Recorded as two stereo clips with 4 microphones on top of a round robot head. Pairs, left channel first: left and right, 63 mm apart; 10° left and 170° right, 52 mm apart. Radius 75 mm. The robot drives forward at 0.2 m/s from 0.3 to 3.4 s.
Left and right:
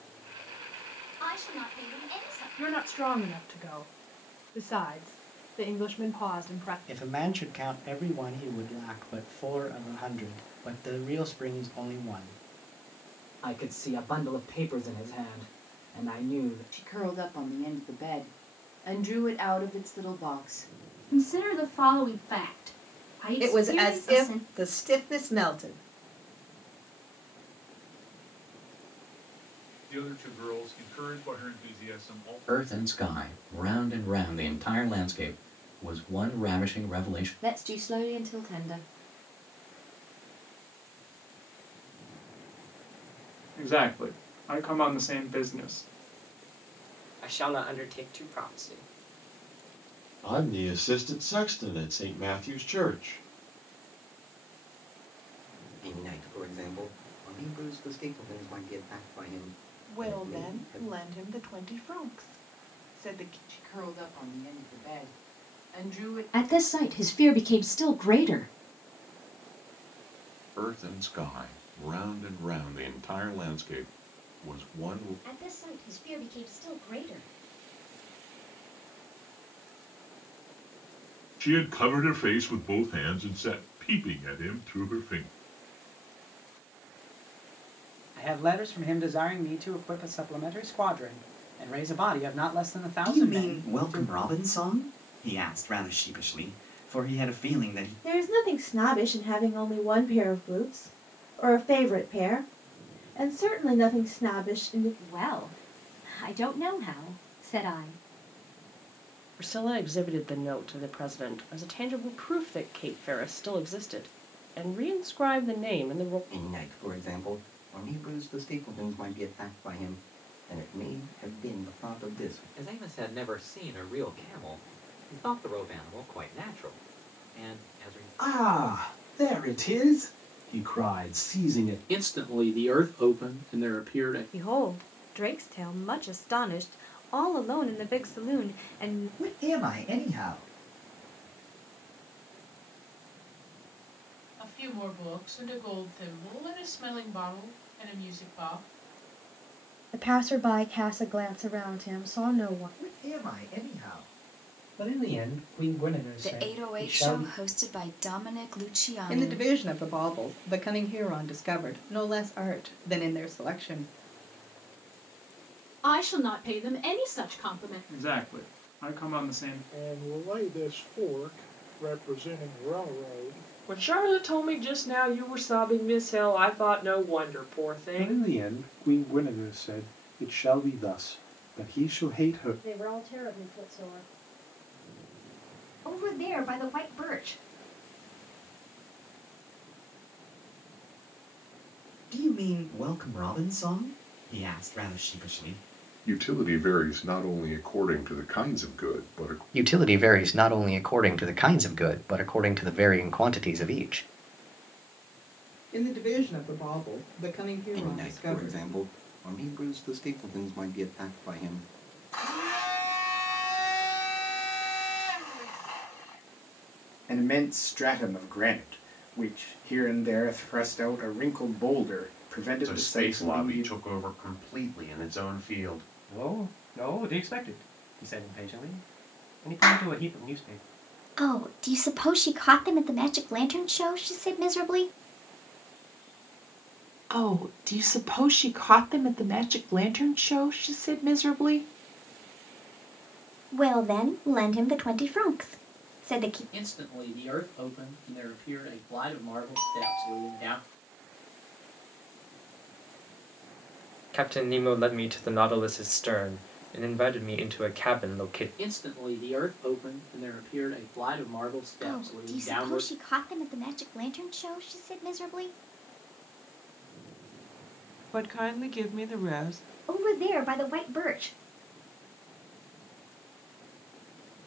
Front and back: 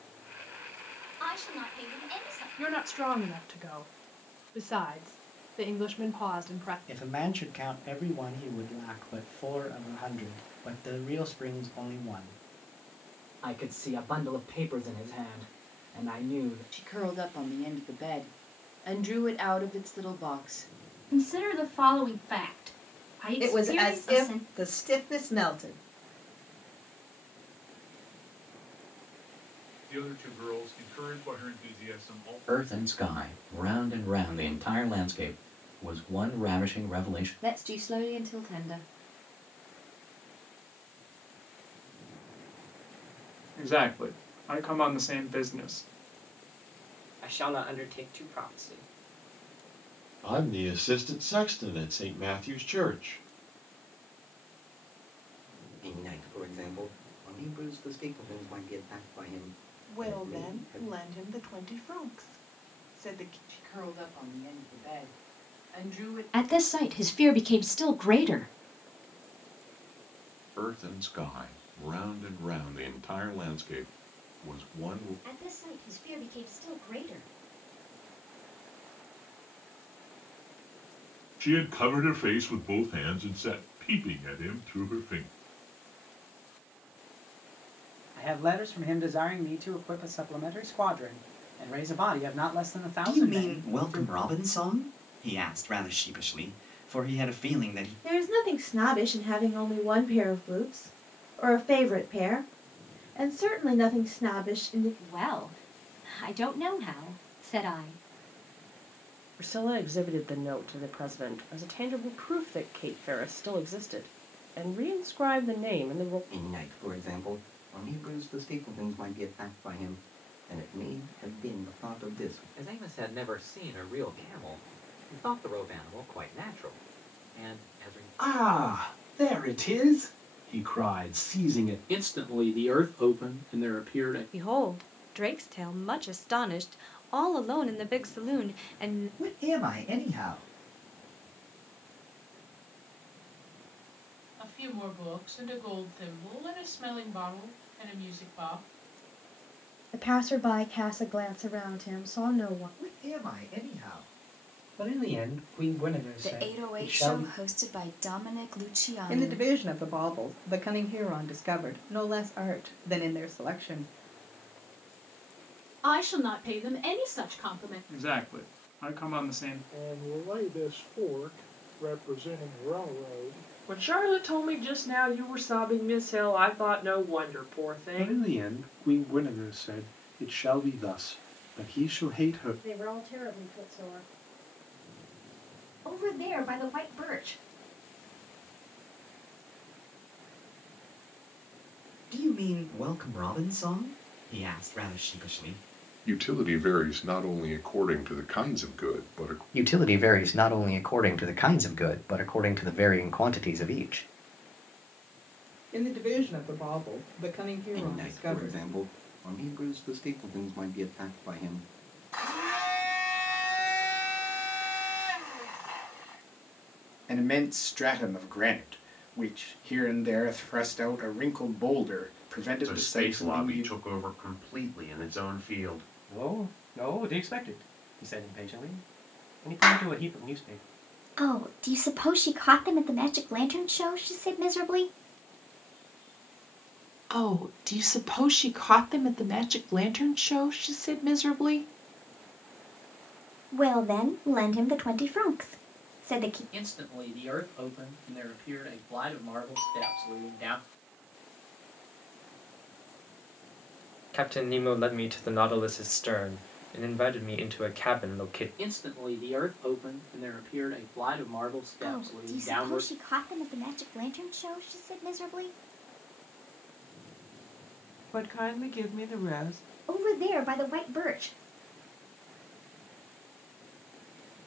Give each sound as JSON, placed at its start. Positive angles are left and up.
{"t": 1.2, "sound": "a woman speaking", "azimuth_deg": 100, "distance_m": 1.7}
{"t": 2.6, "sound": "a woman speaking", "azimuth_deg": 105, "distance_m": 0.7}
{"t": 6.9, "sound": "a man speaking", "azimuth_deg": -10, "distance_m": 0.8}
{"t": 13.4, "sound": "a man speaking", "azimuth_deg": 160, "distance_m": 2.0}
{"t": 16.7, "sound": "a woman speaking", "azimuth_deg": 95, "distance_m": 1.3}
{"t": 21.1, "sound": "a woman speaking", "azimuth_deg": 120, "distance_m": 1.7}
{"t": 23.4, "sound": "a woman speaking", "azimuth_deg": -25, "distance_m": 0.8}
{"t": 29.9, "sound": "a man speaking", "azimuth_deg": 145, "distance_m": 2.0}
{"t": 32.5, "sound": "a man speaking", "azimuth_deg": 160, "distance_m": 1.9}
{"t": 37.4, "sound": "a woman speaking", "azimuth_deg": -135, "distance_m": 0.6}
{"t": 43.6, "sound": "a woman speaking", "azimuth_deg": 120, "distance_m": 1.1}
{"t": 47.2, "sound": "a man speaking", "azimuth_deg": 180, "distance_m": 1.2}
{"t": 50.2, "sound": "a man speaking", "azimuth_deg": 150, "distance_m": 1.3}
{"t": 55.8, "sound": "a man speaking", "azimuth_deg": -140, "distance_m": 1.2}
{"t": 59.9, "sound": "a woman speaking", "azimuth_deg": -90, "distance_m": 1.0}
{"t": 63.5, "sound": "a woman speaking", "azimuth_deg": 160, "distance_m": 2.5}
{"t": 66.3, "sound": "a woman speaking", "azimuth_deg": 105, "distance_m": 1.0}
{"t": 70.6, "sound": "a man speaking", "azimuth_deg": -115, "distance_m": 0.7}
{"t": 75.2, "sound": "a woman speaking", "azimuth_deg": 150, "distance_m": 2.5}
{"t": 81.4, "sound": "a man speaking", "azimuth_deg": 165, "distance_m": 2.0}
{"t": 88.2, "sound": "a man speaking", "azimuth_deg": -155, "distance_m": 0.9}
{"t": 93.0, "sound": "a man speaking", "azimuth_deg": 115, "distance_m": 1.1}
{"t": 98.0, "sound": "a woman speaking", "azimuth_deg": 120, "distance_m": 1.2}
{"t": 105.0, "sound": "a woman speaking", "azimuth_deg": 100, "distance_m": 1.0}
{"t": 109.4, "sound": "a woman speaking", "azimuth_deg": -175, "distance_m": 0.6}
{"t": 116.3, "sound": "a man speaking", "azimuth_deg": 145, "distance_m": 1.4}
{"t": 122.6, "sound": "a man speaking", "azimuth_deg": 180, "distance_m": 1.6}
{"t": 128.2, "sound": "a man speaking", "azimuth_deg": 130, "distance_m": 1.5}
{"t": 131.9, "sound": "a man speaking", "azimuth_deg": -130, "distance_m": 1.4}
{"t": 134.3, "sound": "a woman speaking", "azimuth_deg": 115, "distance_m": 0.5}
{"t": 139.2, "sound": "a man speaking", "azimuth_deg": -135, "distance_m": 1.7}
{"t": 144.4, "sound": "a woman speaking", "azimuth_deg": 155, "distance_m": 2.5}
{"t": 149.9, "sound": "a woman speaking", "azimuth_deg": -40, "distance_m": 0.8}
{"t": 152.8, "sound": "a man speaking", "azimuth_deg": 140, "distance_m": 1.4}
{"t": 154.8, "sound": "a man speaking", "azimuth_deg": 130, "distance_m": 1.8}
{"t": 156.2, "sound": "a woman speaking", "azimuth_deg": -170, "distance_m": 0.7}
{"t": 159.1, "sound": "a woman speaking", "azimuth_deg": 175, "distance_m": 0.7}
{"t": 165.8, "sound": "a woman speaking", "azimuth_deg": 155, "distance_m": 1.8}
{"t": 167.9, "sound": "a woman speaking", "azimuth_deg": 95, "distance_m": 1.2}
{"t": 169.7, "sound": "a man speaking", "azimuth_deg": 180, "distance_m": 1.5}
{"t": 173.7, "sound": "a woman speaking", "azimuth_deg": 170, "distance_m": 1.3}
{"t": 178.0, "sound": "a man speaking", "azimuth_deg": 105, "distance_m": 1.6}
{"t": 182.6, "sound": "a woman speaking", "azimuth_deg": 130, "distance_m": 1.3}
{"t": 185.8, "sound": "a woman speaking", "azimuth_deg": 160, "distance_m": 2.0}
{"t": 192.1, "sound": "a man speaking", "azimuth_deg": 150, "distance_m": 2.0}
{"t": 196.1, "sound": "a man speaking", "azimuth_deg": 105, "distance_m": 0.9}
{"t": 199.5, "sound": "a man speaking", "azimuth_deg": -15, "distance_m": 0.6}
{"t": 205.7, "sound": "a woman speaking", "azimuth_deg": 155, "distance_m": 2.0}
{"t": 207.7, "sound": "a man speaking", "azimuth_deg": -165, "distance_m": 0.7}
{"t": 212.1, "sound": "a blender", "azimuth_deg": 160, "distance_m": 2.5}
{"t": 217.1, "sound": "a man speaking", "azimuth_deg": 90, "distance_m": 0.9}
{"t": 222.6, "sound": "a man speaking", "azimuth_deg": 150, "distance_m": 1.9}
{"t": 226.1, "sound": "a man speaking", "azimuth_deg": 70, "distance_m": 0.8}
{"t": 229.6, "sound": "a clap", "azimuth_deg": 115, "distance_m": 1.6}
{"t": 231.2, "sound": "a woman speaking", "azimuth_deg": -165, "distance_m": 0.7}
{"t": 237.1, "sound": "a woman speaking", "azimuth_deg": -95, "distance_m": 0.6}
{"t": 243.5, "sound": "a woman speaking", "azimuth_deg": -150, "distance_m": 0.6}
{"t": 246.5, "sound": "a man speaking", "azimuth_deg": 125, "distance_m": 1.6}
{"t": 249.6, "sound": "a doorbell", "azimuth_deg": -160, "distance_m": 1.7}
{"t": 254.1, "sound": "a man speaking", "azimuth_deg": -35, "distance_m": 0.7}
{"t": 258.6, "sound": "a man speaking", "azimuth_deg": 160, "distance_m": 1.8}
{"t": 261.8, "sound": "a woman speaking", "azimuth_deg": 170, "distance_m": 0.6}
{"t": 268.1, "sound": "a woman speaking", "azimuth_deg": -10, "distance_m": 0.6}
{"t": 269.9, "sound": "a woman speaking", "azimuth_deg": -150, "distance_m": 0.9}